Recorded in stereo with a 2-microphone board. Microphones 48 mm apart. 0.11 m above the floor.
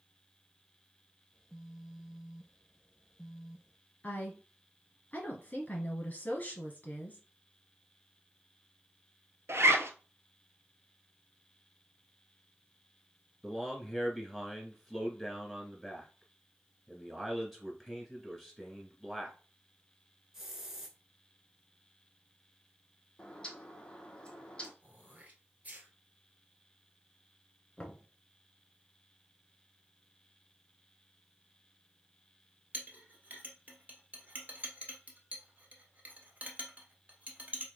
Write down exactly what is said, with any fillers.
I... I don't think I know what a socialist is. The long hair behind flowed down on the back, and the eyelids were painted or stained black.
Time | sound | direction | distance
1.3 | a phone buzzing | centre (ahead or behind) | 0.6 m
4.0 | a woman speaking | 35° left (ahead or behind) | 1.4 m
9.5 | a zipper | 60° right (ahead or behind) | 0.6 m
13.4 | a man speaking | 5° right (ahead or behind) | 1.3 m
20.3 | a hiss | 10° right (ahead or behind) | 0.9 m
23.2 | a bird | 20° left (ahead or behind) | 1.0 m
24.8 | throat clearing | 30° right (ahead or behind) | 1.6 m
27.8 | knocking | 20° left (ahead or behind) | 1.2 m
32.7 | a clink | 30° right (ahead or behind) | 1.3 m